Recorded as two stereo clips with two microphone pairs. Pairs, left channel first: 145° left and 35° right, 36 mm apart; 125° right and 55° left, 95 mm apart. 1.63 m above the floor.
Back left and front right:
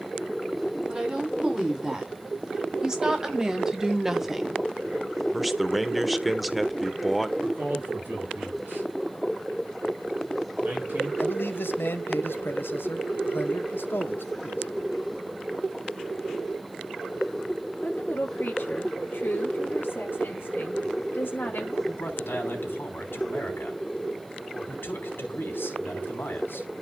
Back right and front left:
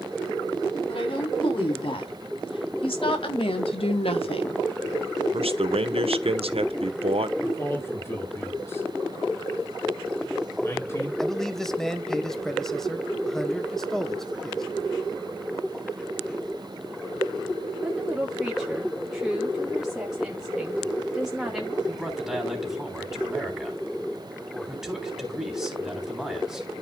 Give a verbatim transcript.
I don't believe that. He's not a man to do nothing. First, the reindeer skins have to be bought. All for Philippines. nineteen. I believe this man paid his predecessor one hundred pistoles for his. But the little creature, true to her sex instinct, does not improve. Who brought the dialect of Homer to America? Or who took to Greece that of the Mayas?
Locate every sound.
0.9 s a woman speaking: 100° right, 4 m; by 4.7 s 120° right, 0.9 m
5.3 s a man speaking: 55° left, 1.1 m
7.4 s a man speaking: 60° right, 7.5 m
11.2 s a man speaking: 150° left, 1.4 m
17.8 s a woman speaking: 140° left, 2.5 m
21.9 s a man speaking: 140° left, 4 m